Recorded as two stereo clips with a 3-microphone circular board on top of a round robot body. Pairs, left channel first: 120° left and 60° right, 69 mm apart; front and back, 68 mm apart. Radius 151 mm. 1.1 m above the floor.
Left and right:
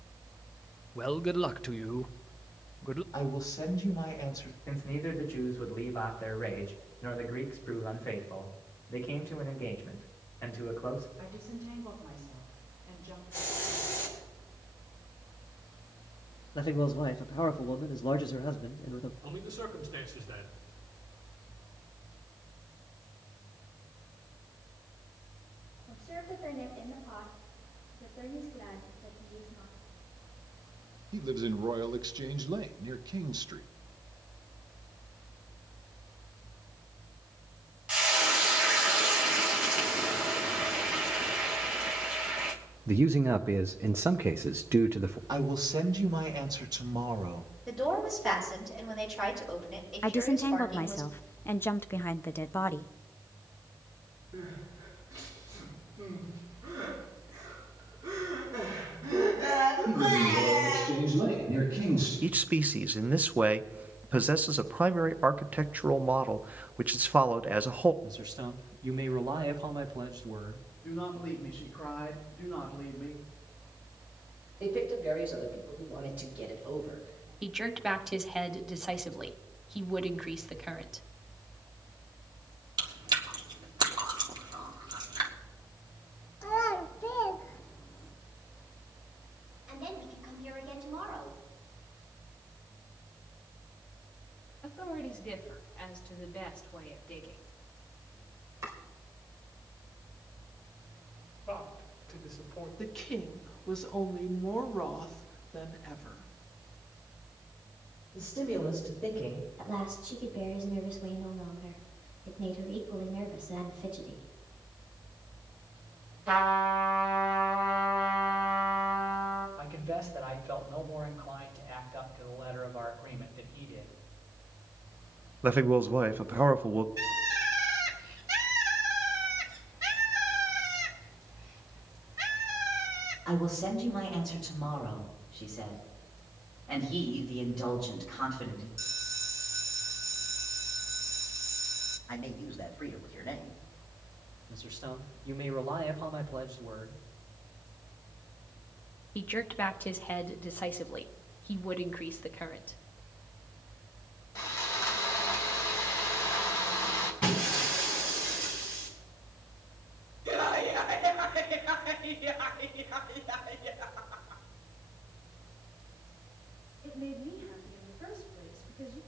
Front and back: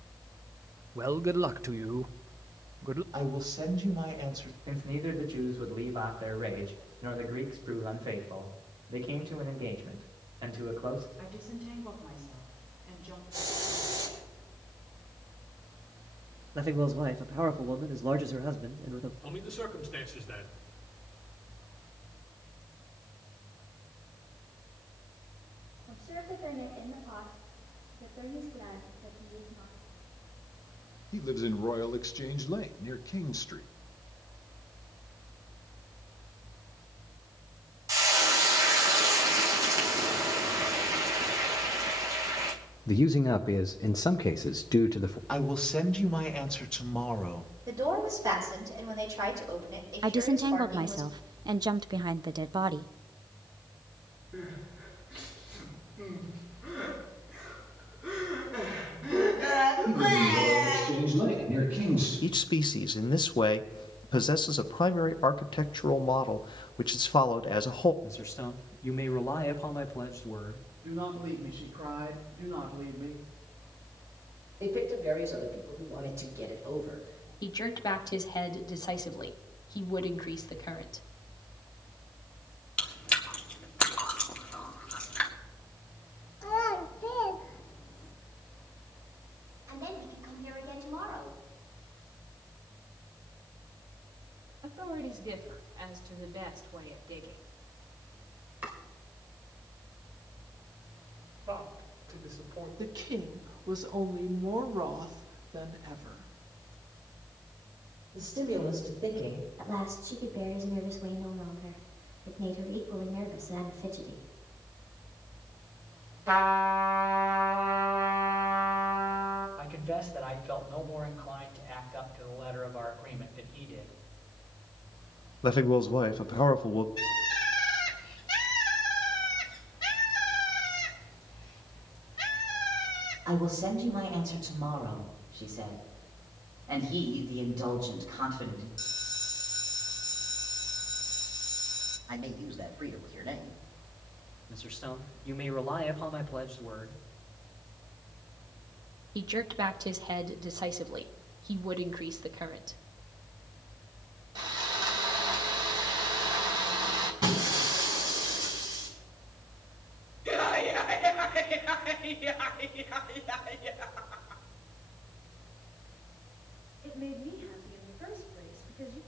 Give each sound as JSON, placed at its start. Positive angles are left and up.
{"t": 0.9, "sound": "a man speaking", "azimuth_deg": -160, "distance_m": 0.6}
{"t": 3.1, "sound": "a man speaking", "azimuth_deg": 160, "distance_m": 2.0}
{"t": 4.7, "sound": "a man speaking", "azimuth_deg": 180, "distance_m": 1.9}
{"t": 11.2, "sound": "a woman speaking", "azimuth_deg": -110, "distance_m": 4.5}
{"t": 13.3, "sound": "a hiss", "azimuth_deg": 180, "distance_m": 5.5}
{"t": 16.6, "sound": "a man speaking", "azimuth_deg": 135, "distance_m": 0.6}
{"t": 19.2, "sound": "a man speaking", "azimuth_deg": -85, "distance_m": 3.0}
{"t": 25.9, "sound": "a woman speaking", "azimuth_deg": -150, "distance_m": 6.0}
{"t": 31.1, "sound": "a man speaking", "azimuth_deg": -35, "distance_m": 0.7}
{"t": 37.9, "sound": "frying", "azimuth_deg": -135, "distance_m": 1.0}
{"t": 42.9, "sound": "a man speaking", "azimuth_deg": -10, "distance_m": 0.7}
{"t": 45.3, "sound": "a man speaking", "azimuth_deg": -75, "distance_m": 1.7}
{"t": 47.7, "sound": "a woman speaking", "azimuth_deg": -145, "distance_m": 6.0}
{"t": 50.0, "sound": "a woman speaking", "azimuth_deg": 175, "distance_m": 0.5}
{"t": 54.3, "sound": "crying", "azimuth_deg": -105, "distance_m": 9.0}
{"t": 59.9, "sound": "a man speaking", "azimuth_deg": -115, "distance_m": 7.0}
{"t": 62.2, "sound": "a man speaking", "azimuth_deg": 10, "distance_m": 0.6}
{"t": 68.0, "sound": "a man speaking", "azimuth_deg": -45, "distance_m": 1.8}
{"t": 70.8, "sound": "a man speaking", "azimuth_deg": -165, "distance_m": 2.0}
{"t": 74.6, "sound": "a man speaking", "azimuth_deg": -130, "distance_m": 8.5}
{"t": 77.4, "sound": "a woman speaking", "azimuth_deg": 25, "distance_m": 1.3}
{"t": 82.8, "sound": "chewing", "azimuth_deg": -75, "distance_m": 2.0}
{"t": 86.4, "sound": "a child speaking", "azimuth_deg": 55, "distance_m": 0.5}
{"t": 89.7, "sound": "a woman speaking", "azimuth_deg": -140, "distance_m": 6.5}
{"t": 94.6, "sound": "a woman speaking", "azimuth_deg": -165, "distance_m": 2.5}
{"t": 98.6, "sound": "chopping", "azimuth_deg": -115, "distance_m": 3.5}
{"t": 101.5, "sound": "a woman speaking", "azimuth_deg": -155, "distance_m": 6.5}
{"t": 102.8, "sound": "a woman speaking", "azimuth_deg": -160, "distance_m": 1.9}
{"t": 108.1, "sound": "a man speaking", "azimuth_deg": -160, "distance_m": 6.0}
{"t": 109.6, "sound": "a woman speaking", "azimuth_deg": -130, "distance_m": 9.0}
{"t": 116.3, "sound": "a trumpet", "azimuth_deg": -125, "distance_m": 4.5}
{"t": 119.6, "sound": "a man speaking", "azimuth_deg": -105, "distance_m": 4.5}
{"t": 125.4, "sound": "a man speaking", "azimuth_deg": 5, "distance_m": 0.6}
{"t": 127.0, "sound": "a bird", "azimuth_deg": -20, "distance_m": 1.0}
{"t": 133.2, "sound": "a man speaking", "azimuth_deg": -155, "distance_m": 5.0}
{"t": 138.8, "sound": "a bell", "azimuth_deg": -15, "distance_m": 1.0}
{"t": 142.1, "sound": "a man speaking", "azimuth_deg": 180, "distance_m": 1.8}
{"t": 144.5, "sound": "a man speaking", "azimuth_deg": -80, "distance_m": 2.5}
{"t": 149.2, "sound": "a woman speaking", "azimuth_deg": 180, "distance_m": 1.0}
{"t": 154.3, "sound": "sawing", "azimuth_deg": 170, "distance_m": 1.7}
{"t": 157.2, "sound": "breaking glass", "azimuth_deg": -170, "distance_m": 6.5}
{"t": 160.2, "sound": "laughter", "azimuth_deg": -80, "distance_m": 3.5}
{"t": 166.8, "sound": "a woman speaking", "azimuth_deg": -120, "distance_m": 6.5}